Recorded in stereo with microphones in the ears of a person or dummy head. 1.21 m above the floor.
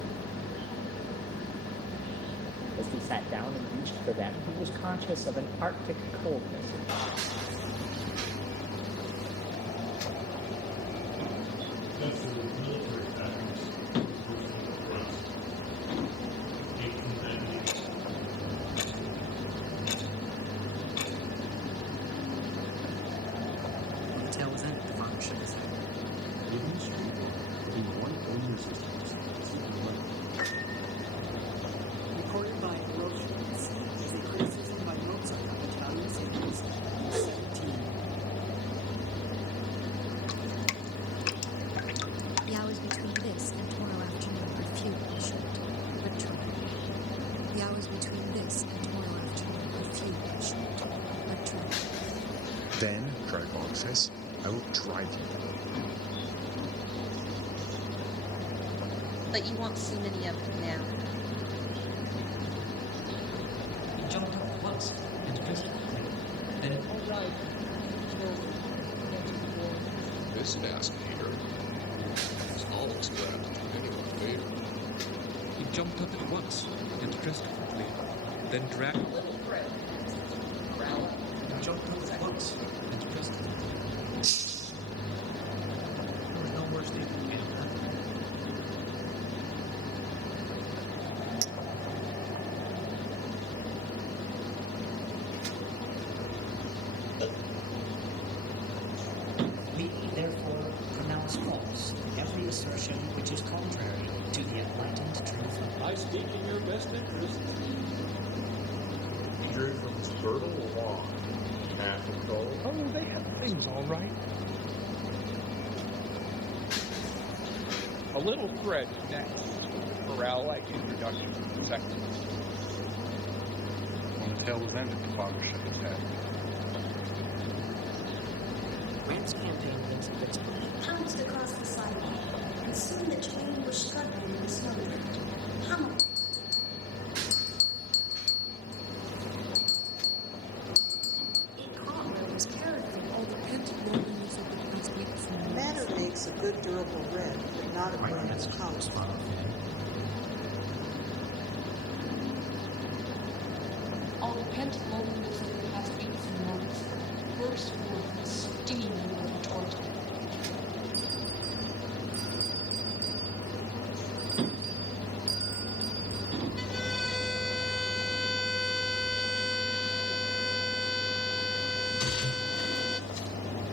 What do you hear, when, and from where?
2.8 s a man speaking: 15° right (ahead or behind), 1.8 m
6.9 s a clap: 35° left (ahead or behind), 7 m
11.8 s a man speaking: 70° left (ahead or behind), 9.5 m
17.7 s ticking: 70° left (ahead or behind), 4.5 m
24.1 s a man speaking: 80° right, 1.8 m
26.4 s a man speaking: 75° right (ahead or behind), 2.5 m
30.4 s a piano: 80° left, 2.5 m
32.1 s a man speaking: 35° right (ahead or behind), 3 m
37.1 s a whoosh: 5° right (ahead or behind), 8.5 m
40.3 s dripping: 70° left (ahead or behind), 0.9 m
42.5 s a woman speaking: 65° left (ahead or behind), 1.3 m
47.5 s a woman speaking: 75° right (ahead or behind), 1.1 m
52.7 s a man speaking: 25° right (ahead or behind), 0.8 m
59.3 s a woman speaking: 5° left (ahead or behind), 2.5 m
64.0 s a man speaking: 75° left (ahead or behind), 8.5 m
66.9 s a woman speaking: 35° left (ahead or behind), 3 m
70.3 s a man speaking: 60° left (ahead or behind), 3 m
75.6 s a man speaking: 55° left (ahead or behind), 1.0 m
79.0 s a woman speaking: 50° left (ahead or behind), 6 m
81.5 s a man speaking: 75° right (ahead or behind), 7.5 m
84.2 s breaking glass: 45° right (ahead or behind), 10 m
86.3 s a man speaking: 75° left (ahead or behind), 6 m
91.4 s a clink: 65° right (ahead or behind), 0.7 m
97.2 s a cowbell: 35° left (ahead or behind), 0.6 m
99.7 s a man speaking: 50° right (ahead or behind), 6.5 m
105.8 s a man speaking: 35° right (ahead or behind), 3 m
109.4 s a man speaking: 20° left (ahead or behind), 4 m
112.6 s a man speaking: 10° right (ahead or behind), 0.8 m
118.1 s a woman speaking: 10° right (ahead or behind), 1.1 m
124.1 s a man speaking: 10° right (ahead or behind), 2 m
129.1 s a man speaking: 80° right, 3 m
130.6 s a woman speaking: 60° left (ahead or behind), 7 m
136.0 s a bell: 45° left (ahead or behind), 0.8 m
141.6 s a woman speaking: 85° right, 4.5 m
143.1 s a woman speaking: 50° right (ahead or behind), 1.1 m
145.5 s a woman speaking: 15° right (ahead or behind), 4.5 m
147.8 s a man speaking: 50° right (ahead or behind), 9.5 m
154.2 s a woman speaking: centre (ahead or behind), 6.5 m
160.9 s a bell: 15° right (ahead or behind), 6 m
166.6 s a violin: 5° left (ahead or behind), 2.0 m
172.0 s a splash: 80° left, 8.5 m